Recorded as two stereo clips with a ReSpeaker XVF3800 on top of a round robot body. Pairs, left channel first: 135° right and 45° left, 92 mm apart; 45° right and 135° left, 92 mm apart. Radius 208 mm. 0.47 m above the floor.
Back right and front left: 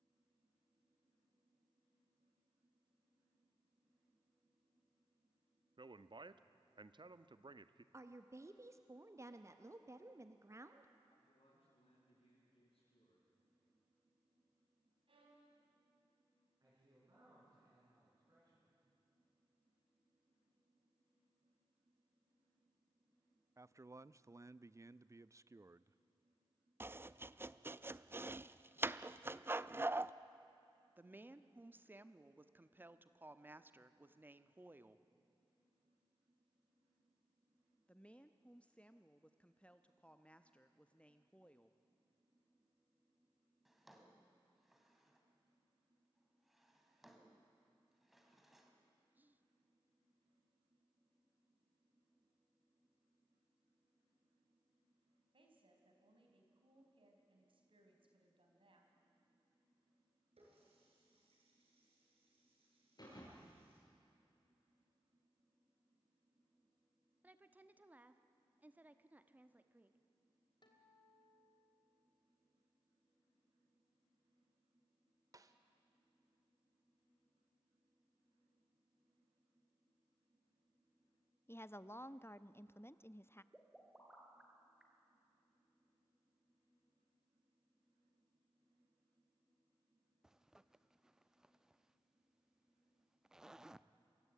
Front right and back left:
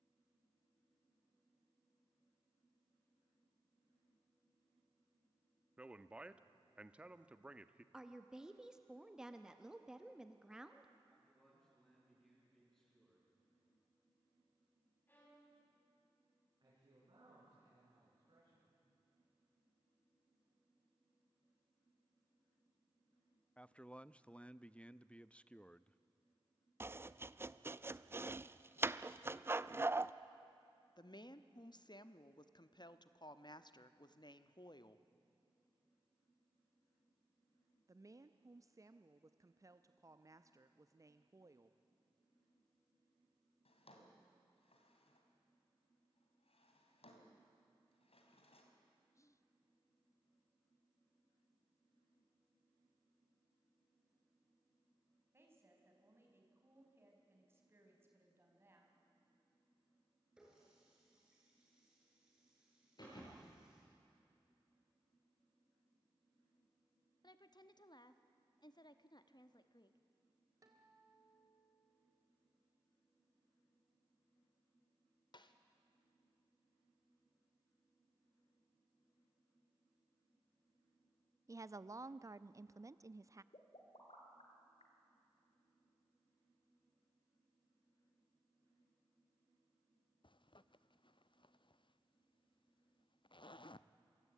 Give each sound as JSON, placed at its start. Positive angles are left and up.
{"t": 5.8, "sound": "a man speaking", "azimuth_deg": 60, "distance_m": 1.0}
{"t": 7.9, "sound": "a woman speaking", "azimuth_deg": 60, "distance_m": 1.4}
{"t": 11.1, "sound": "a man speaking", "azimuth_deg": -130, "distance_m": 9.5}
{"t": 15.1, "sound": "a violin", "azimuth_deg": 25, "distance_m": 5.5}
{"t": 16.6, "sound": "a man speaking", "azimuth_deg": 95, "distance_m": 8.5}
{"t": 23.6, "sound": "a man speaking", "azimuth_deg": 25, "distance_m": 0.7}
{"t": 26.8, "sound": "chopping", "azimuth_deg": 90, "distance_m": 0.8}
{"t": 31.0, "sound": "a woman speaking", "azimuth_deg": -20, "distance_m": 1.1}
{"t": 37.9, "sound": "a woman speaking", "azimuth_deg": 155, "distance_m": 1.0}
{"t": 43.6, "sound": "a drawer", "azimuth_deg": -45, "distance_m": 2.5}
{"t": 49.1, "sound": "whispering", "azimuth_deg": -15, "distance_m": 1.0}
{"t": 55.3, "sound": "a woman speaking", "azimuth_deg": 70, "distance_m": 4.5}
{"t": 60.4, "sound": "a running tap", "azimuth_deg": 55, "distance_m": 6.5}
{"t": 63.0, "sound": "a thud", "azimuth_deg": -90, "distance_m": 6.5}
{"t": 67.2, "sound": "a woman speaking", "azimuth_deg": -25, "distance_m": 1.4}
{"t": 70.6, "sound": "a guitar", "azimuth_deg": -170, "distance_m": 3.0}
{"t": 75.3, "sound": "a snare drum", "azimuth_deg": -10, "distance_m": 1.3}
{"t": 81.5, "sound": "a woman speaking", "azimuth_deg": 175, "distance_m": 0.8}
{"t": 83.5, "sound": "a pop", "azimuth_deg": -40, "distance_m": 2.0}
{"t": 90.2, "sound": "a zipper", "azimuth_deg": -40, "distance_m": 0.7}